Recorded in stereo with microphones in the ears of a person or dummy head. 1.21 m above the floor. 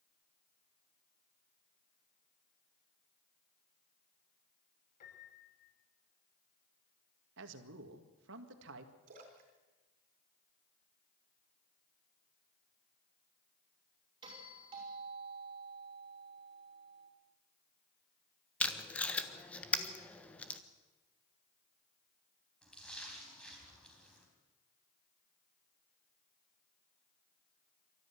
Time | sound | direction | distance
5.0 | a piano | 50° left (ahead or behind) | 5 m
7.4 | a man speaking | 65° right (ahead or behind) | 2 m
9.1 | a splash | 50° right (ahead or behind) | 3.5 m
14.2 | a doorbell | 25° right (ahead or behind) | 5 m
18.6 | tape being pulled | 5° left (ahead or behind) | 1.4 m
22.6 | a splash | 5° left (ahead or behind) | 4 m